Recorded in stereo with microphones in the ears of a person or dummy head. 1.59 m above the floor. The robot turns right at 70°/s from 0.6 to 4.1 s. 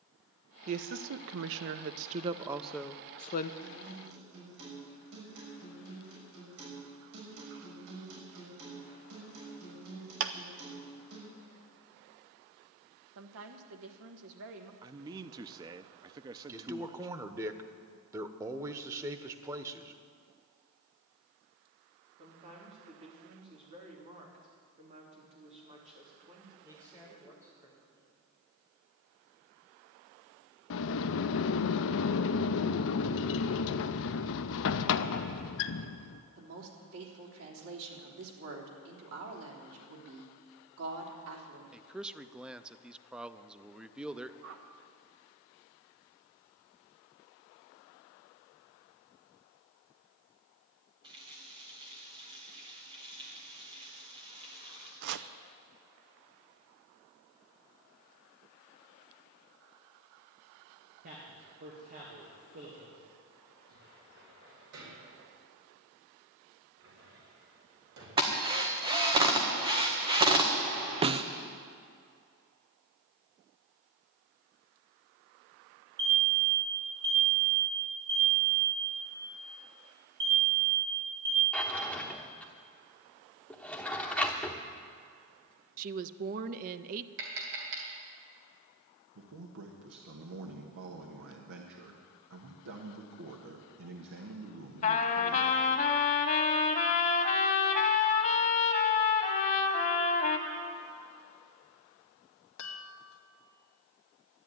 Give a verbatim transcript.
The assistant commissioner had stood up also, slender. Sometimes the difference is very much. I mean to say, I think I said Get too to a much. corner, Dick. They're always the safest places. Sometimes the difference is very marked, amounting to as much as twenty percent whatsoever. The most faithful translation of this word into our language would be God Afro. A cursory glance at these problems will reveal their... Captain, First Cavalry, Philippines. She was born in eight... Before breakfast on the morning following my adventure, I went down to the corridor and examined the room.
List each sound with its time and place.
0.7 s a woman speaking: 135° right, 0.7 m; by 3.5 s 65° left, 0.7 m
3.6 s a guitar: 140° right, 6.5 m; by 11.2 s 105° right, 6.5 m
10.2 s a clap: 45° right (ahead or behind), 0.5 m
13.2 s a woman speaking: 75° right (ahead or behind), 1.4 m
14.8 s a man speaking: 15° right (ahead or behind), 0.6 m
16.5 s a man speaking: 10° right (ahead or behind), 0.9 m
22.2 s a woman speaking: 40° right (ahead or behind), 3.5 m
26.6 s a man speaking: 20° right (ahead or behind), 3.5 m
30.7 s a sliding door: 75° left (ahead or behind), 0.6 m
36.3 s a woman speaking: 75° right (ahead or behind), 3.5 m
41.7 s a man speaking: 5° left (ahead or behind), 0.5 m
44.4 s a whoosh: 50° right (ahead or behind), 1.0 m
51.0 s a running tap: 30° right (ahead or behind), 2 m
55.0 s chopping: 65° right (ahead or behind), 0.6 m
61.0 s a man speaking: 55° right (ahead or behind), 2 m
63.7 s a cupboard door: 70° right (ahead or behind), 3.5 m
68.2 s a drill: 30° right (ahead or behind), 1.7 m
71.0 s a snare drum: 35° right (ahead or behind), 0.6 m
76.0 s a fire alarm: 60° right (ahead or behind), 3 m
81.5 s a drawer: 10° left (ahead or behind), 0.9 m
85.8 s a woman speaking: 35° right (ahead or behind), 0.5 m
87.2 s tapping: 60° right (ahead or behind), 2.5 m
89.2 s a man speaking: 65° right (ahead or behind), 1.5 m
94.8 s a trumpet: 45° left (ahead or behind), 1.4 m
102.6 s a chime: 85° left, 1.0 m